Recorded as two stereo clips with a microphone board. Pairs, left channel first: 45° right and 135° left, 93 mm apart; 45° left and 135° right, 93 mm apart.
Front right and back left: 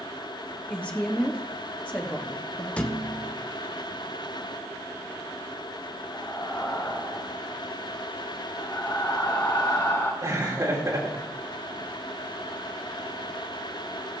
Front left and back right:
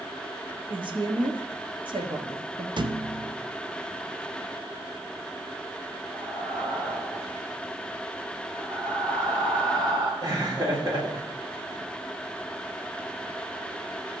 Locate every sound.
0.7 s a woman speaking: 120° right, 1.6 m
2.8 s a thud: 120° right, 0.7 m
6.1 s breathing: 95° right, 4 m
10.2 s laughter: 175° right, 2.5 m